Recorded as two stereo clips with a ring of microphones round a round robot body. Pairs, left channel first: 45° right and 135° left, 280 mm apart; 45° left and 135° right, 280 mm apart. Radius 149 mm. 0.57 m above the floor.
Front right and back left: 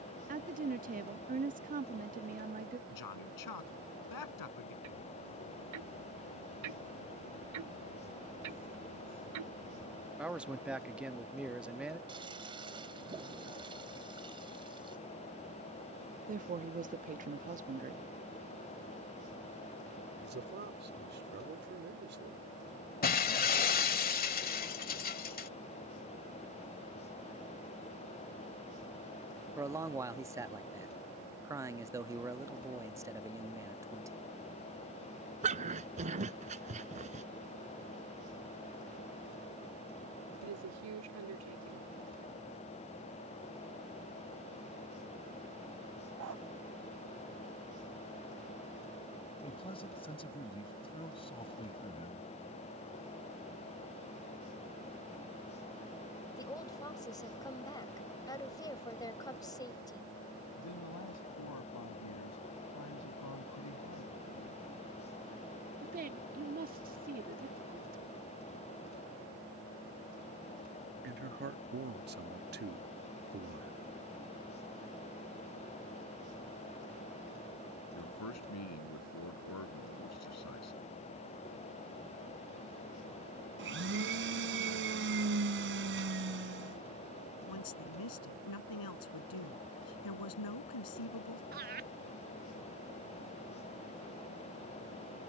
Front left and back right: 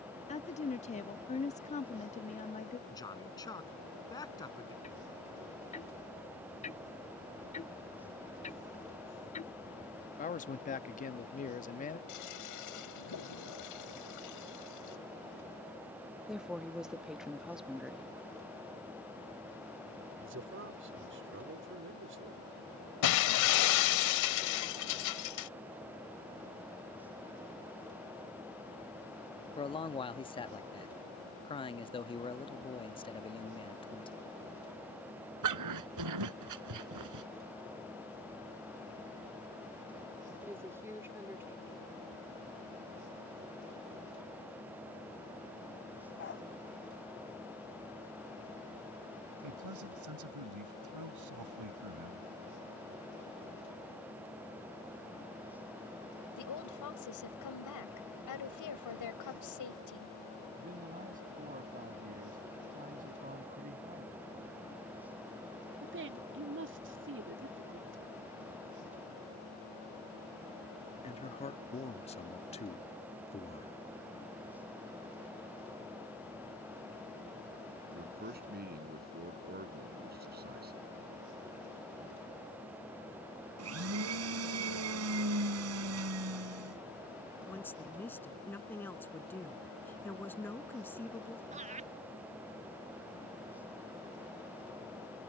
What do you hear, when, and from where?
0.3 s a woman speaking: 95° left
2.9 s a man speaking: 30° right
4.8 s ticking: 110° left
10.2 s a man speaking: 55° left
12.1 s a toilet flushing: 60° left
16.3 s a woman speaking: 140° left
20.2 s a man speaking: 175° right
23.0 s breaking glass: 15° left
29.6 s a man speaking: 75° left
35.4 s a dog barking: 160° right
40.4 s a woman speaking: 145° left
46.2 s a dog barking: 95° left
49.4 s a man speaking: 115° right
56.4 s a woman speaking: 30° left
60.6 s a man speaking: 75° right
65.8 s a woman speaking: 170° right
71.0 s a man speaking: 105° left
77.9 s a man speaking: 75° right
83.6 s a blender: 175° right
87.5 s a woman speaking: 40° right
91.5 s laughter: 170° left